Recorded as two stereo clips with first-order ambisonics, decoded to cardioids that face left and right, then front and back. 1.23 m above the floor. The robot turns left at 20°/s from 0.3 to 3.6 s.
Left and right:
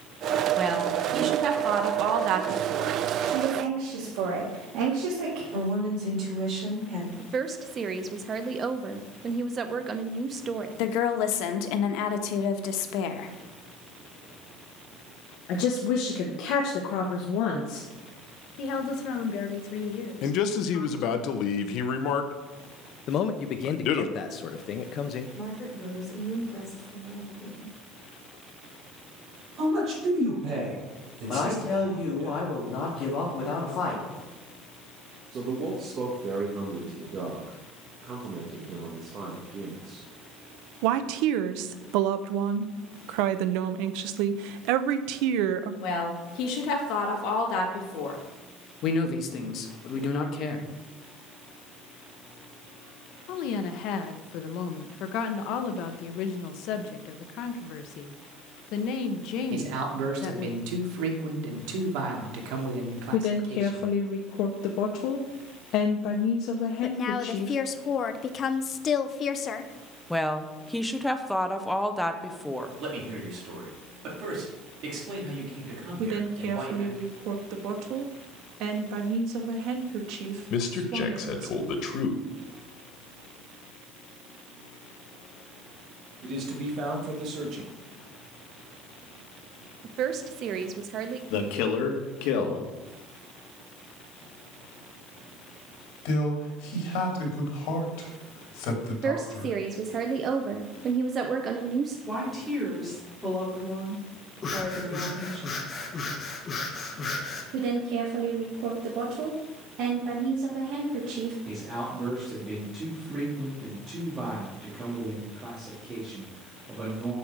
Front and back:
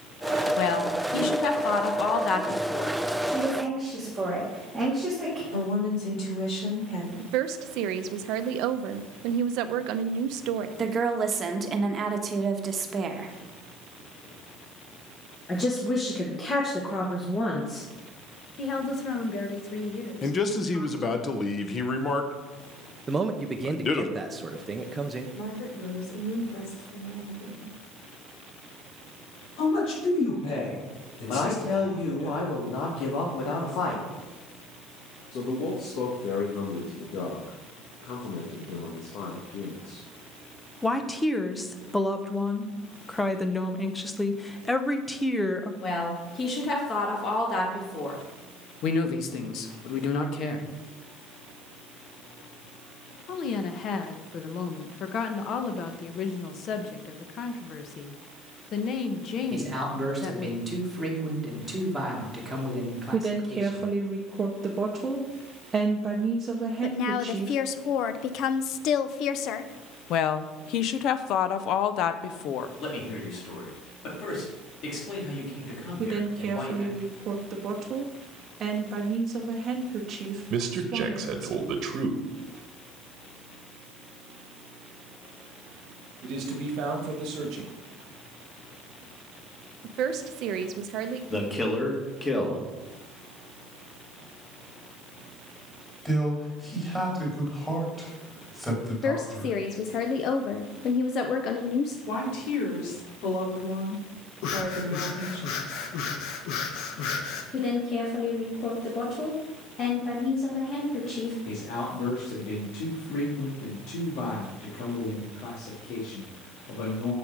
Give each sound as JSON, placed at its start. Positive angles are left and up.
{"t": 0.6, "sound": "a woman speaking", "azimuth_deg": -20, "distance_m": 1.2}
{"t": 3.2, "sound": "a woman speaking", "azimuth_deg": -90, "distance_m": 2.0}
{"t": 5.5, "sound": "a woman speaking", "azimuth_deg": -35, "distance_m": 5.0}
{"t": 7.2, "sound": "a woman speaking", "azimuth_deg": -155, "distance_m": 0.8}
{"t": 10.8, "sound": "a woman speaking", "azimuth_deg": 115, "distance_m": 1.1}
{"t": 15.5, "sound": "a woman speaking", "azimuth_deg": 70, "distance_m": 1.3}
{"t": 18.6, "sound": "a woman speaking", "azimuth_deg": 55, "distance_m": 1.3}
{"t": 20.2, "sound": "a man speaking", "azimuth_deg": 65, "distance_m": 0.9}
{"t": 23.1, "sound": "a man speaking", "azimuth_deg": 110, "distance_m": 0.7}
{"t": 25.4, "sound": "a woman speaking", "azimuth_deg": 10, "distance_m": 4.0}
{"t": 29.6, "sound": "a man speaking", "azimuth_deg": -35, "distance_m": 5.5}
{"t": 31.3, "sound": "a man speaking", "azimuth_deg": 35, "distance_m": 1.8}
{"t": 35.3, "sound": "a man speaking", "azimuth_deg": -35, "distance_m": 1.6}
{"t": 40.8, "sound": "a woman speaking", "azimuth_deg": -80, "distance_m": 0.7}
{"t": 45.8, "sound": "a woman speaking", "azimuth_deg": 60, "distance_m": 2.5}
{"t": 48.8, "sound": "a man speaking", "azimuth_deg": 40, "distance_m": 1.3}
{"t": 53.3, "sound": "a woman speaking", "azimuth_deg": 55, "distance_m": 1.0}
{"t": 59.5, "sound": "a man speaking", "azimuth_deg": -90, "distance_m": 2.5}
{"t": 63.1, "sound": "a woman speaking", "azimuth_deg": 105, "distance_m": 0.8}
{"t": 66.8, "sound": "a woman speaking", "azimuth_deg": 35, "distance_m": 0.6}
{"t": 70.1, "sound": "a woman speaking", "azimuth_deg": 5, "distance_m": 0.6}
{"t": 72.8, "sound": "a man speaking", "azimuth_deg": -50, "distance_m": 3.0}
{"t": 76.0, "sound": "a woman speaking", "azimuth_deg": -120, "distance_m": 1.4}
{"t": 80.5, "sound": "a man speaking", "azimuth_deg": 130, "distance_m": 1.2}
{"t": 86.2, "sound": "a man speaking", "azimuth_deg": -140, "distance_m": 1.8}
{"t": 89.8, "sound": "a woman speaking", "azimuth_deg": -135, "distance_m": 0.9}
{"t": 91.3, "sound": "a man speaking", "azimuth_deg": 75, "distance_m": 1.8}
{"t": 96.0, "sound": "a man speaking", "azimuth_deg": 80, "distance_m": 3.5}
{"t": 98.9, "sound": "a woman speaking", "azimuth_deg": -40, "distance_m": 0.7}
{"t": 102.0, "sound": "a woman speaking", "azimuth_deg": 0, "distance_m": 4.0}
{"t": 104.4, "sound": "breathing", "azimuth_deg": 25, "distance_m": 1.2}
{"t": 107.5, "sound": "a woman speaking", "azimuth_deg": -55, "distance_m": 1.8}
{"t": 111.5, "sound": "a man speaking", "azimuth_deg": -20, "distance_m": 2.0}